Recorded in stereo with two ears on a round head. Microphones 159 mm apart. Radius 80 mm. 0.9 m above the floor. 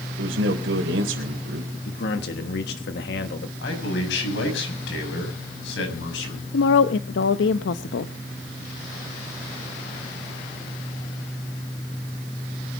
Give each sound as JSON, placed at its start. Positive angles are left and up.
{"t": 0.2, "sound": "a man speaking", "side_deg": -80, "distance_m": 3.5}
{"t": 1.9, "sound": "a man speaking", "side_deg": 60, "distance_m": 1.4}
{"t": 3.6, "sound": "a man speaking", "side_deg": 70, "distance_m": 6.5}
{"t": 6.5, "sound": "a woman speaking", "side_deg": 70, "distance_m": 0.6}